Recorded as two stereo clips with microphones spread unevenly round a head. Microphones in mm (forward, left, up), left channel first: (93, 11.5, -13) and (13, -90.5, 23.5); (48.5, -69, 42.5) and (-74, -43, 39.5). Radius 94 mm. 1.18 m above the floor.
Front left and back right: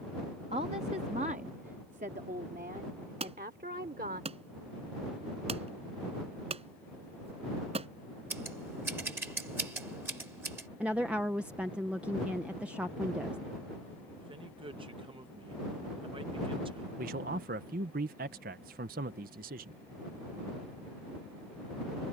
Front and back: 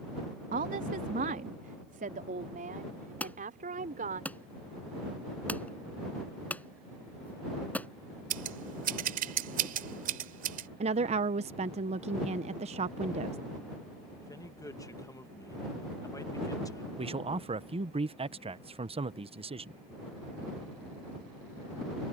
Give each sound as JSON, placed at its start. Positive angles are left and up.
{"t": 0.5, "sound": "a woman speaking", "azimuth_deg": 170}
{"t": 3.2, "sound": "an alarm", "azimuth_deg": -90}
{"t": 8.3, "sound": "scissors", "azimuth_deg": 165}
{"t": 10.8, "sound": "a woman speaking", "azimuth_deg": 140}
{"t": 14.2, "sound": "a man speaking", "azimuth_deg": -75}
{"t": 17.0, "sound": "a man speaking", "azimuth_deg": -160}